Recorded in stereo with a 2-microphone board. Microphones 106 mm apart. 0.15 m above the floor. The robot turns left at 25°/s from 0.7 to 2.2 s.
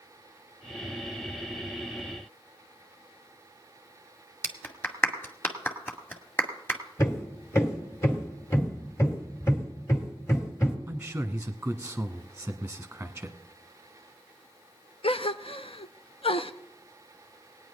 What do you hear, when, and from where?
4.4 s a clap: 20° left (ahead or behind), 1.8 m
7.0 s hammering: 25° left (ahead or behind), 2.0 m
10.9 s a man speaking: 15° right (ahead or behind), 1.2 m
15.0 s a gasp: 65° left (ahead or behind), 0.6 m